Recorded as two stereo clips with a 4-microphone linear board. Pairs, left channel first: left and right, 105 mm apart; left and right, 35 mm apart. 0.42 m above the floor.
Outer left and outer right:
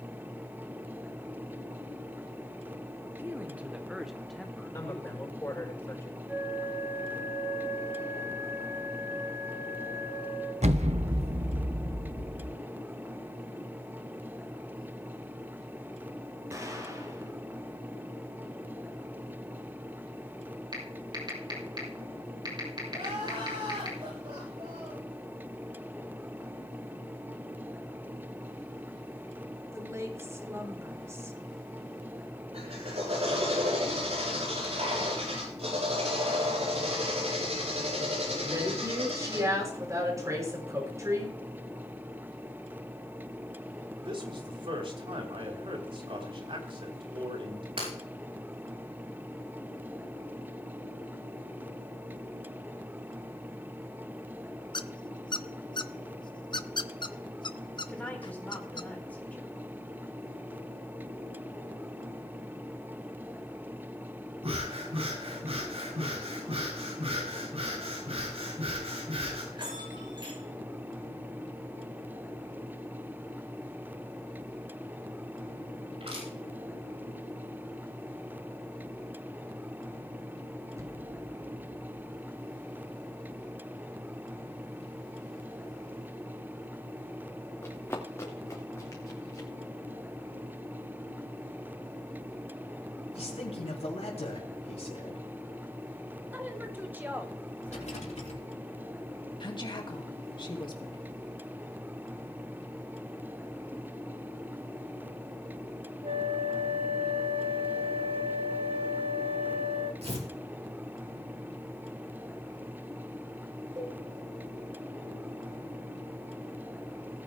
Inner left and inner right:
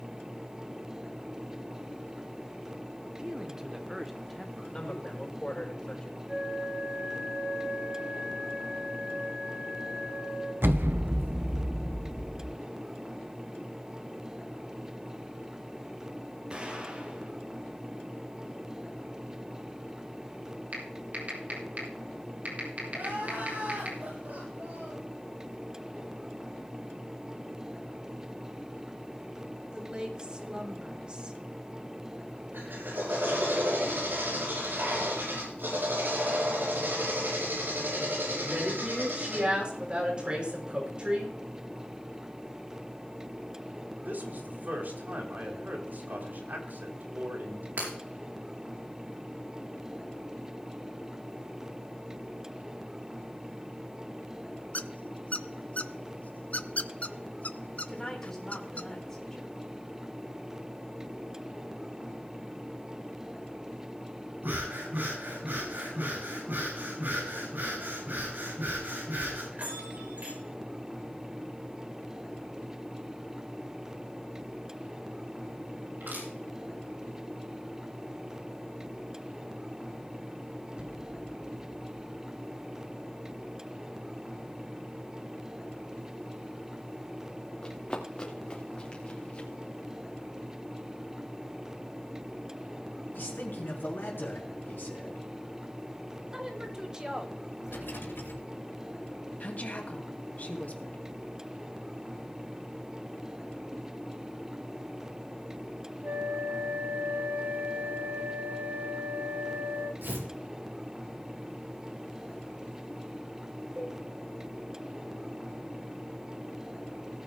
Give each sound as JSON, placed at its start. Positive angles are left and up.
{"t": 3.0, "sound": "a man speaking", "side_deg": -25, "distance_m": 1.1}
{"t": 4.7, "sound": "a man speaking", "side_deg": 30, "distance_m": 5.0}
{"t": 6.3, "sound": "a flute", "side_deg": -30, "distance_m": 7.0}
{"t": 10.6, "sound": "an explosion", "side_deg": -80, "distance_m": 0.7}
{"t": 16.5, "sound": "an explosion", "side_deg": -30, "distance_m": 2.0}
{"t": 20.7, "sound": "typing on a keyboard", "side_deg": -40, "distance_m": 3.5}
{"t": 22.9, "sound": "crying", "side_deg": -50, "distance_m": 9.0}
{"t": 29.7, "sound": "a woman speaking", "side_deg": -25, "distance_m": 2.0}
{"t": 32.5, "sound": "a drill", "side_deg": -70, "distance_m": 6.0}
{"t": 38.4, "sound": "a woman speaking", "side_deg": -30, "distance_m": 5.5}
{"t": 44.0, "sound": "a man speaking", "side_deg": -50, "distance_m": 3.5}
{"t": 47.8, "sound": "breaking glass", "side_deg": -55, "distance_m": 6.0}
{"t": 54.7, "sound": "a squeak", "side_deg": 45, "distance_m": 0.6}
{"t": 57.9, "sound": "a woman speaking", "side_deg": 15, "distance_m": 4.5}
{"t": 64.4, "sound": "breathing", "side_deg": -60, "distance_m": 8.0}
{"t": 69.5, "sound": "a bell", "side_deg": -45, "distance_m": 7.0}
{"t": 76.0, "sound": "crushing", "side_deg": -60, "distance_m": 6.0}
{"t": 80.8, "sound": "an explosion", "side_deg": -25, "distance_m": 2.0}
{"t": 87.6, "sound": "running footsteps", "side_deg": 25, "distance_m": 2.5}
{"t": 93.1, "sound": "a man speaking", "side_deg": 65, "distance_m": 3.5}
{"t": 96.3, "sound": "a woman speaking", "side_deg": -20, "distance_m": 2.0}
{"t": 97.7, "sound": "a rattle", "side_deg": 80, "distance_m": 4.5}
{"t": 99.4, "sound": "a woman speaking", "side_deg": 45, "distance_m": 2.5}
{"t": 106.0, "sound": "a flute", "side_deg": -55, "distance_m": 1.1}
{"t": 110.0, "sound": "tearing paper", "side_deg": -65, "distance_m": 3.0}
{"t": 113.8, "sound": "a cowbell", "side_deg": -30, "distance_m": 6.0}